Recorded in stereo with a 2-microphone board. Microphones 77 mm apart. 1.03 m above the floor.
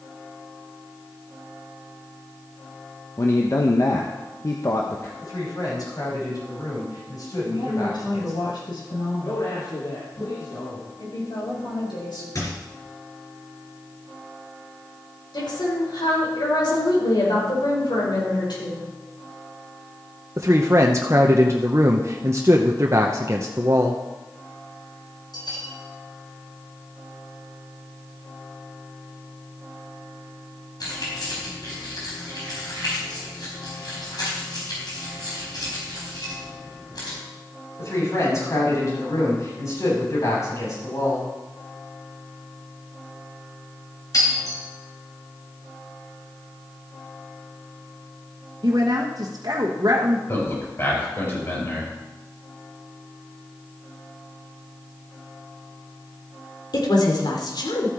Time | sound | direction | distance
3.2 | a man speaking | 45° left (ahead or behind) | 1.0 m
5.2 | a woman speaking | 55° left (ahead or behind) | 5.5 m
7.5 | a woman speaking | 80° left | 7.5 m
9.2 | a man speaking | 55° left (ahead or behind) | 3 m
11.0 | a woman speaking | 75° left (ahead or behind) | 6 m
12.3 | a squeak | 45° left (ahead or behind) | 4 m
15.3 | a woman speaking | 70° left (ahead or behind) | 5 m
20.4 | a woman speaking | 40° right (ahead or behind) | 0.9 m
25.3 | a bell | 70° left (ahead or behind) | 3.5 m
30.8 | keys jangling | 60° left (ahead or behind) | 4.5 m
37.8 | a woman speaking | 45° left (ahead or behind) | 7 m
44.1 | breaking glass | 50° left (ahead or behind) | 5.5 m
48.6 | a woman speaking | 55° right (ahead or behind) | 1.3 m
50.3 | a man speaking | 35° left (ahead or behind) | 5.5 m
56.7 | a woman speaking | 65° left (ahead or behind) | 3 m